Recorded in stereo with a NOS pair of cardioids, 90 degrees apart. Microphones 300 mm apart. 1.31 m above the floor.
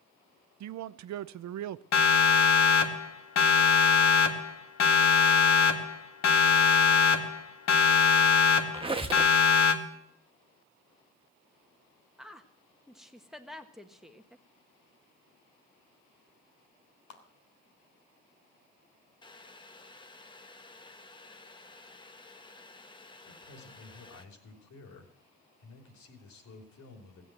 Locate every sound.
0.6 s a man speaking: 65° right, 0.6 m
1.9 s a siren: 65° left, 2 m
8.7 s a squeak: 20° right, 1.2 m
12.2 s a woman speaking: straight ahead, 1.4 m
17.1 s a clap: 65° left, 3.5 m
19.2 s boiling: 15° left, 1.0 m
23.2 s a man speaking: 65° left, 3.5 m